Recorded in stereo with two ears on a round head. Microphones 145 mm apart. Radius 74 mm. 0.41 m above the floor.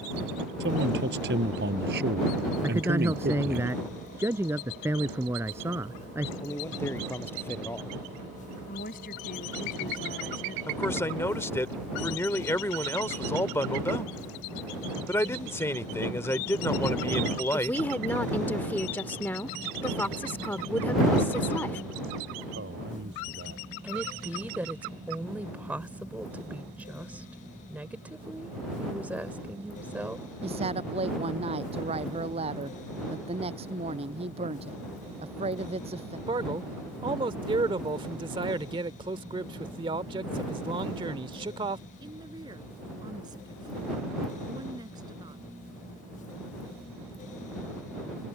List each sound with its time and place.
0.6 s a man speaking: 70° right (ahead or behind); by 3.6 s 60° right (ahead or behind)
2.6 s a man speaking: 15° right (ahead or behind)
6.4 s a man speaking: 15° left (ahead or behind)
8.7 s a woman speaking: 55° left (ahead or behind)
10.7 s a man speaking: 15° left (ahead or behind)
17.5 s a woman speaking: 10° left (ahead or behind)
22.5 s a man speaking: 80° right
23.8 s a woman speaking: 10° right (ahead or behind)
30.4 s a woman speaking: 40° right (ahead or behind)
36.3 s a man speaking: 30° right (ahead or behind)
42.0 s a woman speaking: 25° right (ahead or behind)